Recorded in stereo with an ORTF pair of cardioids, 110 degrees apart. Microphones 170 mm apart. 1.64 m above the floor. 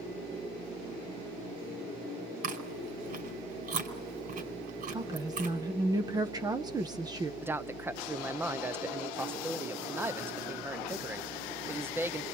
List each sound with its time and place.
2.4 s chewing: 60° right, 4.5 m
4.9 s a woman speaking: 25° right, 1.1 m
7.4 s a man speaking: 15° right, 0.7 m